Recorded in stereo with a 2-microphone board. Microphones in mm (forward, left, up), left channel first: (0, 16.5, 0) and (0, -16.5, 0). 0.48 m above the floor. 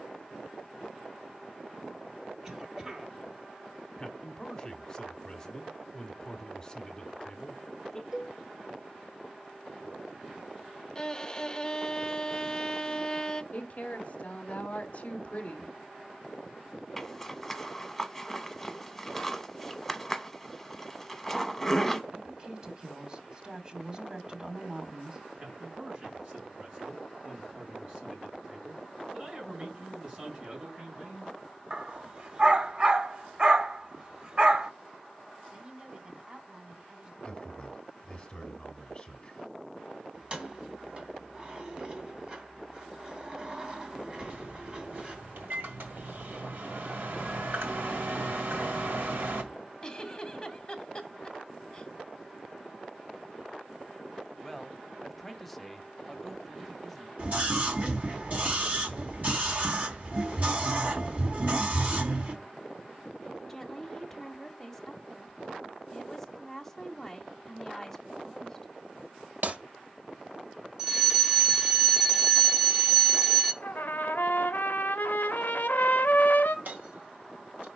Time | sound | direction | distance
2.4 | a cough | 20° right (ahead or behind) | 1.4 m
4.0 | a man speaking | 20° left (ahead or behind) | 1.2 m
8.1 | a cowbell | 20° right (ahead or behind) | 0.9 m
10.9 | a violin | 20° left (ahead or behind) | 0.5 m
13.5 | a woman speaking | 45° left (ahead or behind) | 0.9 m
17.0 | a zipper | 5° left (ahead or behind) | 0.9 m
22.1 | a woman speaking | 30° right (ahead or behind) | 1.5 m
25.4 | a man speaking | 30° right (ahead or behind) | 4 m
31.7 | a dog barking | 35° right (ahead or behind) | 0.6 m
35.5 | a woman speaking | 30° right (ahead or behind) | 1.5 m
37.2 | a man speaking | 20° left (ahead or behind) | 1.4 m
40.1 | keys jangling | 30° right (ahead or behind) | 2.5 m
44.2 | a microwave | 75° right (ahead or behind) | 2 m
49.8 | a giggle | 20° left (ahead or behind) | 1.2 m
54.4 | a man speaking | 5° left (ahead or behind) | 0.8 m
57.2 | a scream | 50° right (ahead or behind) | 1.2 m
63.5 | a woman speaking | 10° left (ahead or behind) | 1.1 m
69.4 | breaking glass | 70° right (ahead or behind) | 2.5 m
70.8 | a fire alarm | 20° right (ahead or behind) | 1.8 m
73.6 | a trumpet | 75° left (ahead or behind) | 0.7 m
76.7 | hammering | 60° right (ahead or behind) | 5 m